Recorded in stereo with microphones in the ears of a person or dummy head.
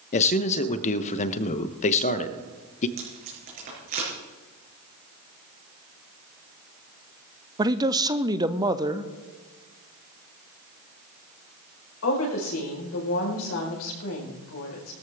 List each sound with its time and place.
0.1 s a man speaking: 45° left (ahead or behind), 0.9 m
3.0 s tape being pulled: 50° right (ahead or behind), 5.5 m
7.6 s a man speaking: 20° right (ahead or behind), 0.5 m
12.0 s a woman speaking: 85° left, 4.5 m